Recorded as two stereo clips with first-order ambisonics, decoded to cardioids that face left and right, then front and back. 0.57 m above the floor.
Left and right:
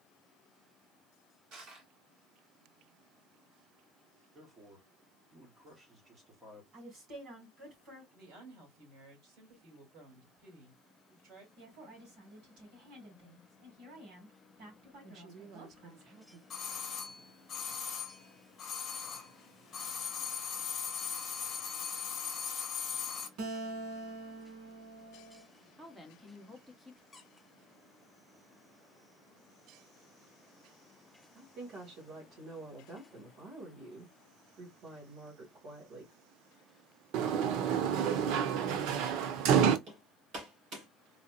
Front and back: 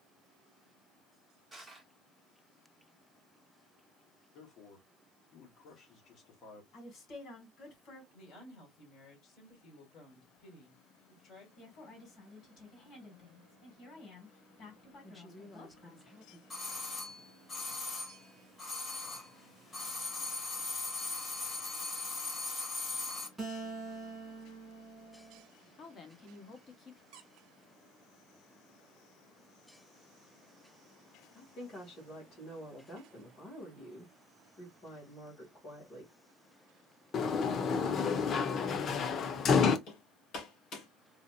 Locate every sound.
1.5 s crushing: 95° right, 1.8 m
4.3 s a man speaking: 35° right, 1.7 m
6.7 s a woman speaking: 45° right, 2.5 m
8.1 s a woman speaking: 60° right, 3 m
11.6 s a woman speaking: 55° right, 3.5 m
15.0 s a woman speaking: 75° right, 0.7 m
16.5 s a doorbell: 55° left, 1.4 m
23.4 s a guitar: 95° right, 3 m
25.8 s a woman speaking: 15° right, 0.9 m
27.1 s a squeak: 165° left, 1.3 m
31.4 s a woman speaking: 60° right, 2 m
37.1 s a sliding door: 60° right, 0.6 m
39.9 s hammering: 50° right, 2.5 m